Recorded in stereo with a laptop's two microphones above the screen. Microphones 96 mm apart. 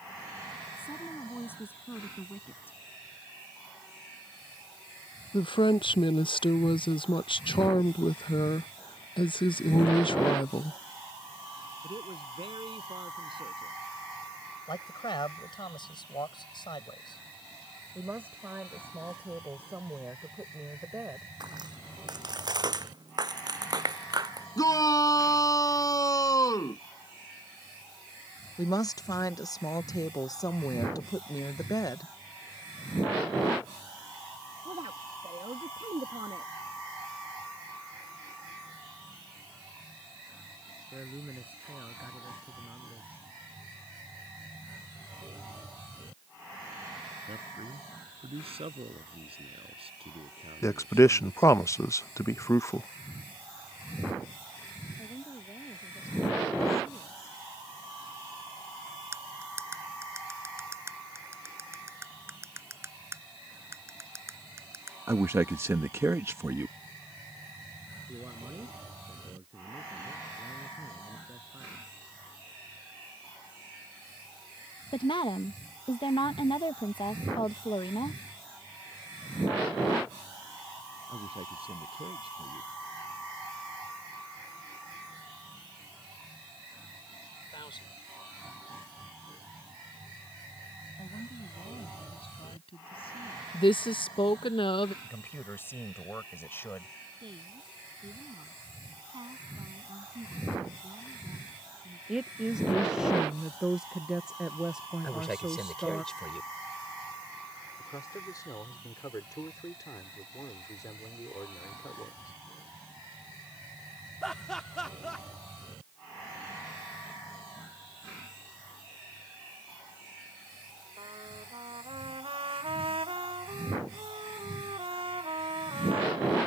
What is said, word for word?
Suddenly a voice was heard at the wicket. The French minister was as much charmed with her as his English rival. But it was very far from certain. Like the crab, the Thomasus walks sideways. We must find a small table somewhere to put near the bed. Goal! We must find a small table somewhere to put near the bed. Without fail, depend upon it. Their luminous trail guided us to the mountain. Humphrey produced several of these nails to the account. The expedition promises to be fruitful. I wonder where I wish I could send the carriage for you. You want money? But madam, is there not another princess called Florina? I wish I could send the carriage for you. Thousand. I wonder why he was tried to deceive. This is spoken of. The computer seemed to work as it should. It is a shame that those cadets at West Point are so stark. I wish I could send the carriage for you. The crust of the snow has been covered two or three times with worms resembling the ordinary cutworms.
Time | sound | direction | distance
0.8 | a woman speaking | 20° left (ahead or behind) | ?
5.3 | a woman speaking | 60° left (ahead or behind) | ?
11.8 | a man speaking | 60° right (ahead or behind) | ?
14.7 | a man speaking | 55° left (ahead or behind) | ?
17.9 | a woman speaking | 20° right (ahead or behind) | ?
21.4 | footsteps | 50° right (ahead or behind) | ?
24.6 | a shout | 40° left (ahead or behind) | ?
28.6 | a woman speaking | 40° left (ahead or behind) | ?
34.6 | a woman speaking | 65° right (ahead or behind) | ?
40.9 | a man speaking | 20° right (ahead or behind) | ?
47.3 | a man speaking | 85° right | ?
50.6 | a man speaking | 30° left (ahead or behind) | ?
55.0 | a woman speaking | 30° left (ahead or behind) | ?
59.1 | cutlery clinking | 30° right (ahead or behind) | ?
65.1 | a man speaking | 25° right (ahead or behind) | ?
68.1 | a man speaking | 30° right (ahead or behind) | ?
74.9 | a woman speaking | 60° left (ahead or behind) | ?
81.1 | a man speaking | 85° right | ?
87.5 | a man speaking | 60° left (ahead or behind) | ?
91.0 | a woman speaking | 75° left (ahead or behind) | ?
93.5 | a woman speaking | 60° left (ahead or behind) | ?
95.0 | a man speaking | 25° left (ahead or behind) | ?
97.2 | a woman speaking | 55° right (ahead or behind) | ?
102.1 | a woman speaking | 10° right (ahead or behind) | ?
105.0 | a man speaking | 5° left (ahead or behind) | ?
107.8 | a man speaking | 40° left (ahead or behind) | ?
114.2 | laughter | 5° left (ahead or behind) | ?
121.0 | a trumpet | 70° right (ahead or behind) | ?